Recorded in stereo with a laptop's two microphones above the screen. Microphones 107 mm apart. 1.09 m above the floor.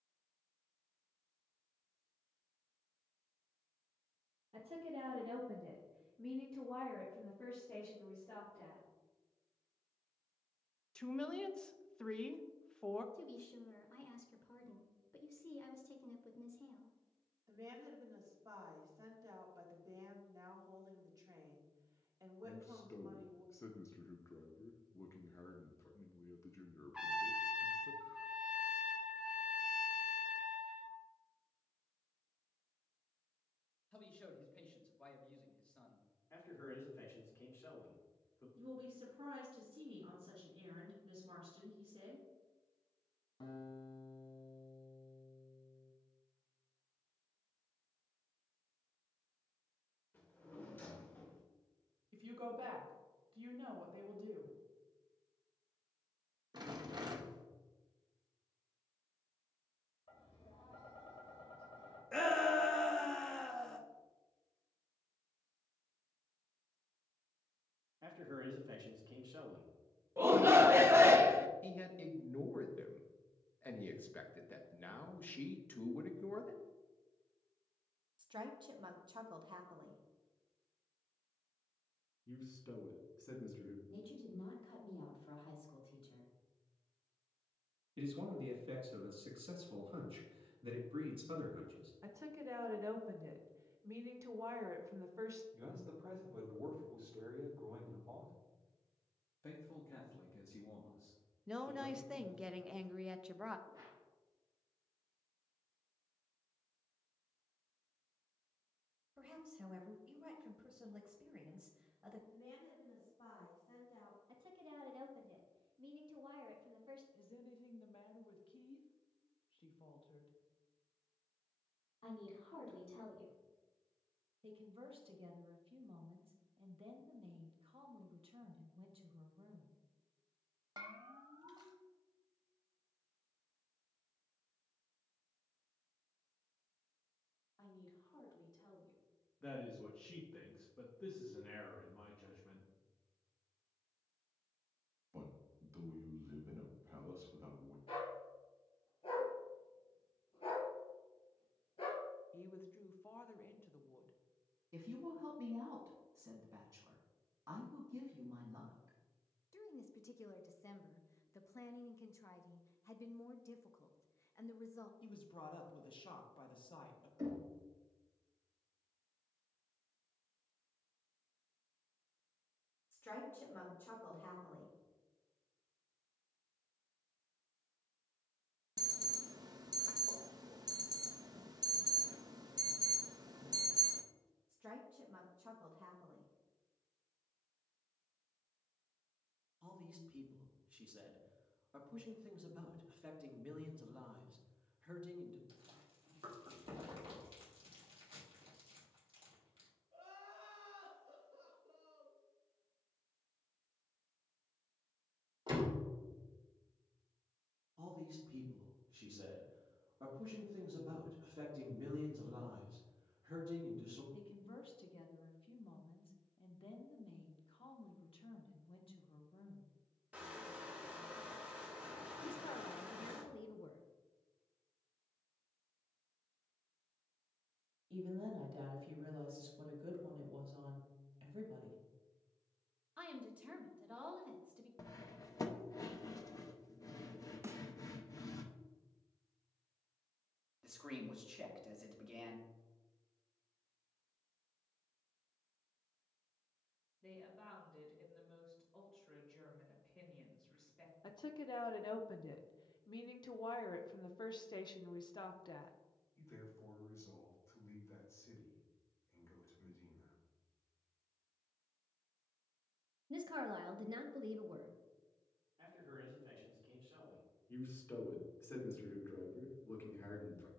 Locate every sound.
4.5 s a woman speaking: 80° right, 1.3 m; by 8.8 s 35° left (ahead or behind), 3.5 m
10.9 s a woman speaking: 10° left (ahead or behind), 0.8 m
13.1 s a woman speaking: 30° left (ahead or behind), 0.5 m
17.5 s a woman speaking: 35° right (ahead or behind), 1.9 m
22.4 s a man speaking: 30° left (ahead or behind), 0.6 m
26.9 s a trumpet: 10° right (ahead or behind), 1.5 m
33.9 s a man speaking: 10° left (ahead or behind), 1.7 m
36.3 s a man speaking: 30° left (ahead or behind), 3 m
38.6 s a woman speaking: 75° right (ahead or behind), 2.5 m
43.4 s a guitar: 55° left (ahead or behind), 1.7 m
50.1 s a drawer: 20° left (ahead or behind), 2.5 m
52.1 s a woman speaking: 60° right (ahead or behind), 1.5 m
56.5 s a rattle: 45° right (ahead or behind), 0.9 m
60.1 s tapping: 75° left (ahead or behind), 2 m
62.1 s a shout: 5° left (ahead or behind), 1.6 m
68.0 s a man speaking: 45° right (ahead or behind), 1.7 m
70.2 s a shout: 25° right (ahead or behind), 0.7 m
71.6 s a man speaking: 20° left (ahead or behind), 1.1 m
78.2 s a woman speaking: 50° right (ahead or behind), 0.8 m
82.3 s a man speaking: 45° left (ahead or behind), 1.2 m
83.9 s a woman speaking: 65° left (ahead or behind), 2 m
88.0 s a man speaking: 65° right (ahead or behind), 1.6 m
92.0 s a woman speaking: 30° right (ahead or behind), 0.7 m
95.5 s a man speaking: 30° right (ahead or behind), 3.5 m
99.4 s a man speaking: 30° left (ahead or behind), 1.1 m
101.5 s a woman speaking: 10° right (ahead or behind), 0.7 m
103.7 s a whoosh: 40° right (ahead or behind), 3 m
109.2 s a woman speaking: 15° right (ahead or behind), 0.8 m
112.3 s a woman speaking: 75° left (ahead or behind), 1.6 m
114.3 s a woman speaking: 55° right (ahead or behind), 1.5 m
117.1 s a woman speaking: 60° left (ahead or behind), 1.2 m
122.0 s a woman speaking: 85° left, 3 m
124.4 s a woman speaking: 70° right (ahead or behind), 1.1 m
130.8 s a bell: 45° right (ahead or behind), 0.8 m
137.6 s a woman speaking: 40° left (ahead or behind), 2.5 m
139.4 s a man speaking: 15° left (ahead or behind), 1.4 m
145.1 s a man speaking: 30° right (ahead or behind), 1.5 m
147.9 s a dog barking: 75° left (ahead or behind), 2.5 m
152.3 s a woman speaking: 20° left (ahead or behind), 0.5 m
154.7 s a woman speaking: 40° right (ahead or behind), 1.1 m
159.5 s a woman speaking: 30° left (ahead or behind), 0.7 m
165.0 s a man speaking: 55° left (ahead or behind), 1.0 m
167.2 s knocking: 40° right (ahead or behind), 2.0 m
172.9 s a woman speaking: 20° left (ahead or behind), 2 m
178.8 s an alarm: 40° right (ahead or behind), 0.6 m
184.5 s a woman speaking: 20° right (ahead or behind), 1.2 m
189.6 s a man speaking: 15° right (ahead or behind), 1.7 m
195.5 s chewing: 65° right (ahead or behind), 2.0 m
199.9 s crying: 75° right (ahead or behind), 2.5 m
205.5 s a door slam: 50° right (ahead or behind), 2.5 m
207.8 s a man speaking: 50° right (ahead or behind), 1.7 m
214.1 s a woman speaking: 65° left (ahead or behind), 1.2 m
220.1 s crushing: 15° right (ahead or behind), 1.9 m
222.2 s a woman speaking: 60° left (ahead or behind), 0.7 m
227.9 s a woman speaking: 65° right (ahead or behind), 1.5 m
233.0 s a woman speaking: 15° right (ahead or behind), 1.6 m
234.8 s cutlery clinking: 35° left (ahead or behind), 0.7 m
237.4 s a snare drum: 30° right (ahead or behind), 0.5 m
240.6 s a man speaking: 5° right (ahead or behind), 2 m
247.0 s a woman speaking: 5° left (ahead or behind), 3 m
251.0 s a woman speaking: 45° left (ahead or behind), 0.5 m
256.2 s a man speaking: 30° left (ahead or behind), 3 m
263.1 s a woman speaking: 50° right (ahead or behind), 0.8 m
265.6 s a man speaking: 65° right (ahead or behind), 2.5 m
267.5 s a man speaking: 25° left (ahead or behind), 2.5 m